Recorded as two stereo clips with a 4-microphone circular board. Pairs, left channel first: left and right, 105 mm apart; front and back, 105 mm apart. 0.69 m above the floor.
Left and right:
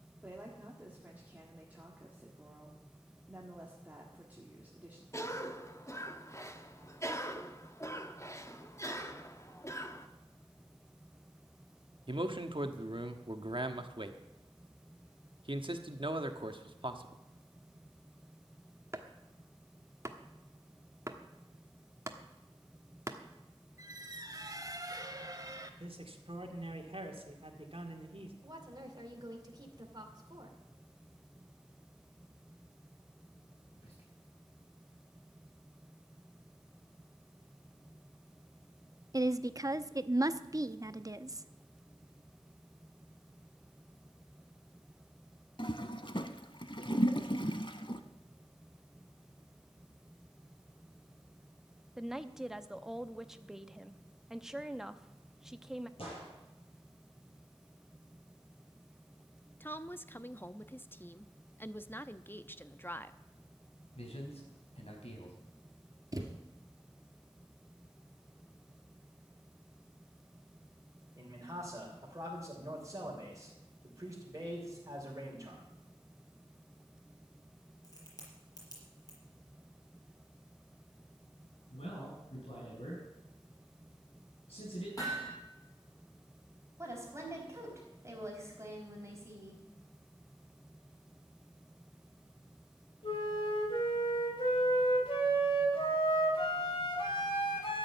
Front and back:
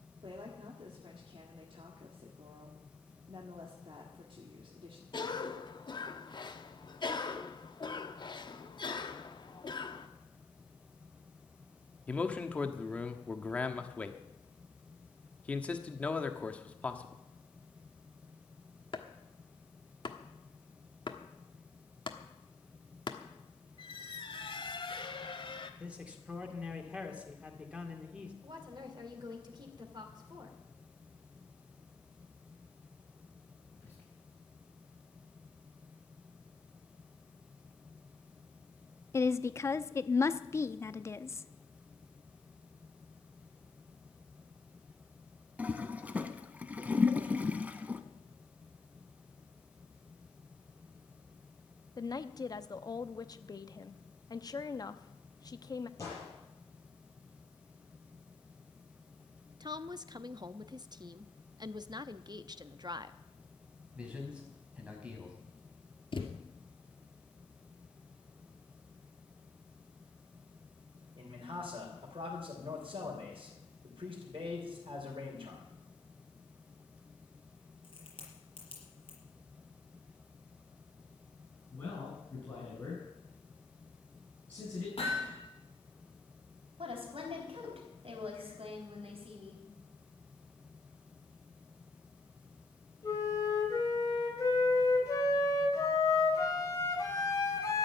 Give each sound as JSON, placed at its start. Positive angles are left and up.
{"t": 0.2, "sound": "a woman speaking", "azimuth_deg": -160, "distance_m": 1.8}
{"t": 5.1, "sound": "a cough", "azimuth_deg": 35, "distance_m": 1.2}
{"t": 12.1, "sound": "a man speaking", "azimuth_deg": -75, "distance_m": 1.3}
{"t": 18.9, "sound": "chopping", "azimuth_deg": -30, "distance_m": 1.2}
{"t": 23.8, "sound": "a squeak", "azimuth_deg": -35, "distance_m": 1.2}
{"t": 25.8, "sound": "a man speaking", "azimuth_deg": -100, "distance_m": 2.0}
{"t": 28.4, "sound": "a woman speaking", "azimuth_deg": -135, "distance_m": 2.0}
{"t": 33.7, "sound": "whispering", "azimuth_deg": 65, "distance_m": 7.5}
{"t": 39.1, "sound": "a woman speaking", "azimuth_deg": -50, "distance_m": 0.6}
{"t": 45.6, "sound": "a toilet flushing", "azimuth_deg": 110, "distance_m": 0.8}
{"t": 52.0, "sound": "a woman speaking", "azimuth_deg": -5, "distance_m": 0.7}
{"t": 56.0, "sound": "a gunshot", "azimuth_deg": 60, "distance_m": 7.5}
{"t": 59.6, "sound": "a woman speaking", "azimuth_deg": 150, "distance_m": 0.6}
{"t": 64.0, "sound": "a man speaking", "azimuth_deg": 100, "distance_m": 4.0}
{"t": 66.1, "sound": "a thud", "azimuth_deg": -35, "distance_m": 2.0}
{"t": 71.2, "sound": "a man speaking", "azimuth_deg": -150, "distance_m": 3.5}
{"t": 77.8, "sound": "a crack", "azimuth_deg": 35, "distance_m": 5.0}
{"t": 81.7, "sound": "a man speaking", "azimuth_deg": 75, "distance_m": 7.5}
{"t": 85.0, "sound": "hammering", "azimuth_deg": 35, "distance_m": 7.0}
{"t": 86.8, "sound": "a woman speaking", "azimuth_deg": -155, "distance_m": 4.0}
{"t": 93.0, "sound": "a flute", "azimuth_deg": 60, "distance_m": 3.5}